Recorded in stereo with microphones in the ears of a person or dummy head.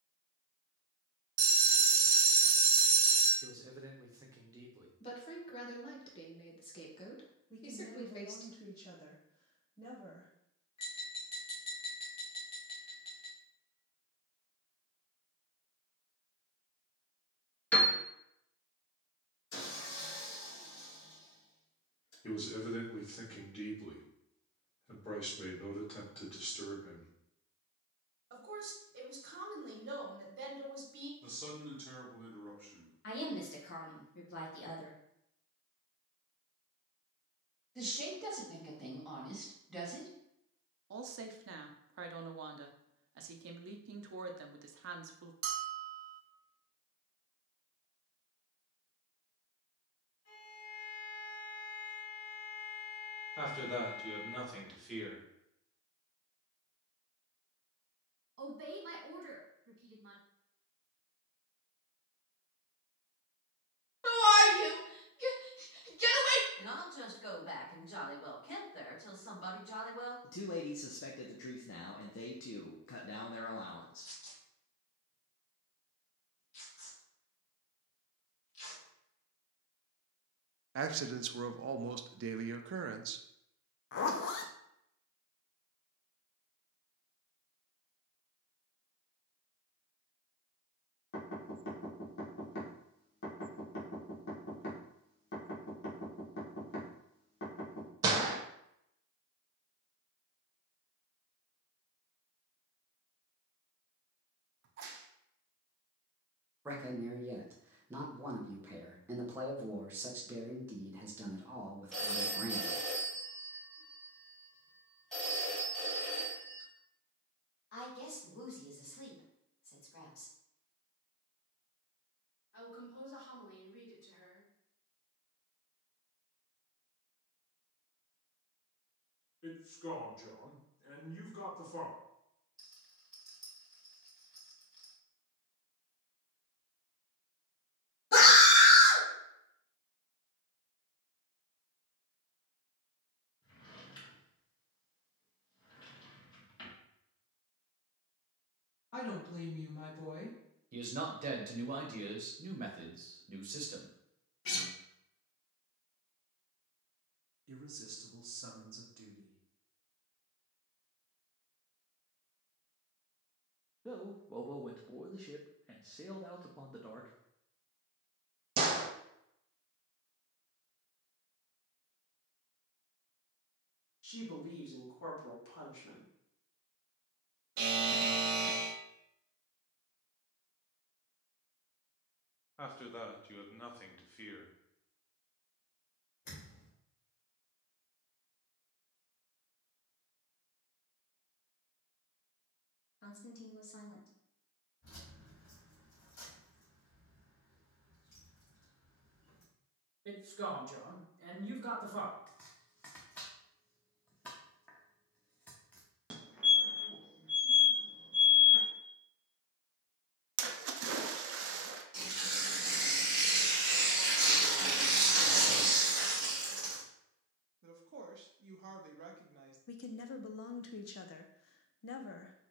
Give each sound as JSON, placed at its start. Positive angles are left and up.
{"t": 1.4, "sound": "a bell", "side_deg": -50, "distance_m": 1.2}
{"t": 3.4, "sound": "a man speaking", "side_deg": -15, "distance_m": 0.8}
{"t": 5.0, "sound": "a woman speaking", "side_deg": 25, "distance_m": 1.5}
{"t": 7.5, "sound": "a woman speaking", "side_deg": 15, "distance_m": 1.1}
{"t": 10.8, "sound": "tapping", "side_deg": 40, "distance_m": 1.1}
{"t": 17.7, "sound": "a piano", "side_deg": 5, "distance_m": 1.5}
{"t": 19.5, "sound": "sawing", "side_deg": 75, "distance_m": 2.0}
{"t": 22.2, "sound": "a man speaking", "side_deg": 40, "distance_m": 2.0}
{"t": 28.3, "sound": "a woman speaking", "side_deg": -65, "distance_m": 1.6}
{"t": 31.2, "sound": "a man speaking", "side_deg": 5, "distance_m": 2.0}
{"t": 33.0, "sound": "a woman speaking", "side_deg": 60, "distance_m": 1.6}
{"t": 37.8, "sound": "a woman speaking", "side_deg": 0, "distance_m": 2.0}
{"t": 40.9, "sound": "a woman speaking", "side_deg": -70, "distance_m": 0.7}
{"t": 45.4, "sound": "a bell", "side_deg": -65, "distance_m": 0.7}
{"t": 50.2, "sound": "a violin", "side_deg": 80, "distance_m": 1.9}
{"t": 53.4, "sound": "a man speaking", "side_deg": -5, "distance_m": 1.9}
{"t": 58.4, "sound": "a woman speaking", "side_deg": -70, "distance_m": 1.3}
{"t": 64.0, "sound": "a shout", "side_deg": 20, "distance_m": 1.5}
{"t": 66.6, "sound": "a woman speaking", "side_deg": 55, "distance_m": 2.0}
{"t": 70.2, "sound": "a man speaking", "side_deg": 65, "distance_m": 0.7}
{"t": 74.0, "sound": "tearing paper", "side_deg": 40, "distance_m": 1.7}
{"t": 80.8, "sound": "a man speaking", "side_deg": -75, "distance_m": 0.5}
{"t": 83.9, "sound": "a zipper", "side_deg": 70, "distance_m": 0.5}
{"t": 91.1, "sound": "knocking", "side_deg": 60, "distance_m": 1.5}
{"t": 98.0, "sound": "a gunshot", "side_deg": -25, "distance_m": 1.1}
{"t": 104.6, "sound": "a crack", "side_deg": -60, "distance_m": 0.7}
{"t": 106.7, "sound": "a man speaking", "side_deg": -15, "distance_m": 1.1}
{"t": 111.9, "sound": "a phone ringing", "side_deg": 0, "distance_m": 1.7}
{"t": 117.7, "sound": "a woman speaking", "side_deg": 70, "distance_m": 2.5}
{"t": 122.5, "sound": "a woman speaking", "side_deg": 80, "distance_m": 2.5}
{"t": 129.4, "sound": "a man speaking", "side_deg": 70, "distance_m": 2.5}
{"t": 132.6, "sound": "a rattle", "side_deg": -5, "distance_m": 2.0}
{"t": 138.1, "sound": "a scream", "side_deg": 60, "distance_m": 1.9}
{"t": 143.4, "sound": "a drawer", "side_deg": 20, "distance_m": 1.9}
{"t": 148.9, "sound": "a woman speaking", "side_deg": 60, "distance_m": 1.6}
{"t": 150.7, "sound": "a man speaking", "side_deg": -40, "distance_m": 0.9}
{"t": 154.4, "sound": "a guitar", "side_deg": 70, "distance_m": 1.5}
{"t": 157.5, "sound": "a man speaking", "side_deg": -85, "distance_m": 0.8}
{"t": 163.8, "sound": "a man speaking", "side_deg": 10, "distance_m": 0.5}
{"t": 168.6, "sound": "a gunshot", "side_deg": -35, "distance_m": 1.1}
{"t": 174.0, "sound": "a woman speaking", "side_deg": 75, "distance_m": 2.5}
{"t": 177.6, "sound": "a buzzer", "side_deg": -65, "distance_m": 0.9}
{"t": 182.6, "sound": "a man speaking", "side_deg": 15, "distance_m": 0.7}
{"t": 186.2, "sound": "a thud", "side_deg": 60, "distance_m": 2.5}
{"t": 193.0, "sound": "a woman speaking", "side_deg": 55, "distance_m": 1.7}
{"t": 194.8, "sound": "keys jangling", "side_deg": 60, "distance_m": 2.5}
{"t": 200.1, "sound": "a man speaking", "side_deg": -75, "distance_m": 1.2}
{"t": 202.3, "sound": "chopping", "side_deg": 15, "distance_m": 0.8}
{"t": 206.1, "sound": "a fire alarm", "side_deg": 0, "distance_m": 0.6}
{"t": 210.4, "sound": "a splash", "side_deg": -75, "distance_m": 0.6}
{"t": 211.9, "sound": "tearing paper", "side_deg": -10, "distance_m": 1.8}
{"t": 217.6, "sound": "a woman speaking", "side_deg": -65, "distance_m": 0.6}
{"t": 219.7, "sound": "a woman speaking", "side_deg": 70, "distance_m": 0.6}